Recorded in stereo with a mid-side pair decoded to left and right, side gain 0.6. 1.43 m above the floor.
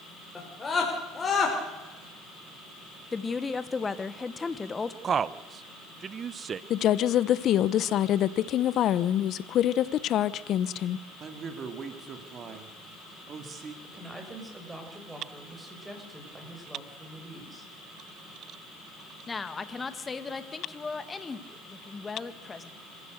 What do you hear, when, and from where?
0.3 s a scream: 15° left, 5 m; by 1.6 s 20° left, 4.5 m
3.1 s a woman speaking: 20° left, 1.4 m
5.0 s a man speaking: 35° right, 0.8 m
6.7 s a woman speaking: 55° left, 1.0 m
11.2 s a man speaking: 40° right, 3 m
13.8 s a woman speaking: 15° right, 6 m
19.3 s a woman speaking: 25° left, 2 m